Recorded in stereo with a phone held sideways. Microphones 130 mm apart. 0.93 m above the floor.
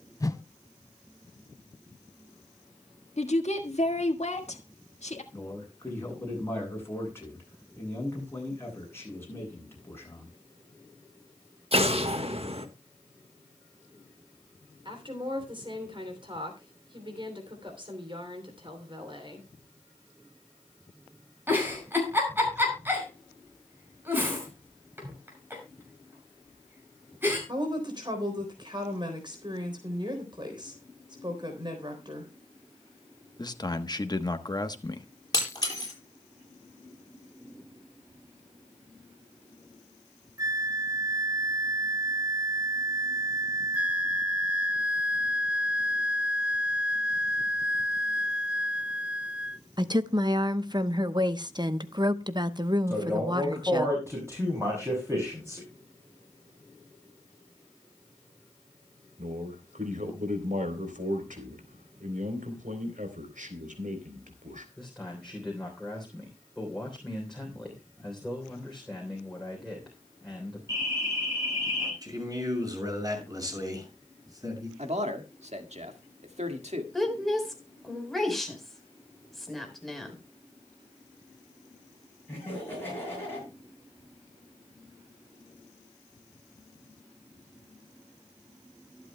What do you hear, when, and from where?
0.2 s a whoosh: 25° left (ahead or behind), 0.9 m
3.2 s a woman speaking: 60° left (ahead or behind), 1.6 m
5.3 s a man speaking: 20° left (ahead or behind), 8.5 m
11.7 s an explosion: 50° right (ahead or behind), 1.3 m
14.8 s a woman speaking: 40° right (ahead or behind), 3 m
21.5 s a giggle: 15° right (ahead or behind), 6 m
27.5 s a woman speaking: 35° right (ahead or behind), 4 m
33.4 s a man speaking: 30° left (ahead or behind), 1.1 m
35.3 s breaking glass: 30° left (ahead or behind), 8 m
40.4 s a flute: 25° right (ahead or behind), 0.7 m
43.7 s a flute: 10° right (ahead or behind), 0.7 m
49.8 s a woman speaking: 35° right (ahead or behind), 0.8 m
52.9 s a man speaking: 20° right (ahead or behind), 6 m
59.2 s a man speaking: 85° right, 3.5 m
64.8 s a man speaking: 5° left (ahead or behind), 3.5 m
70.7 s an alarm: 25° right (ahead or behind), 6.5 m
72.0 s a man speaking: 30° right (ahead or behind), 6.5 m
74.8 s a man speaking: 60° right (ahead or behind), 1.9 m
76.9 s a woman speaking: centre (ahead or behind), 4.5 m
82.3 s laughter: 15° left (ahead or behind), 10 m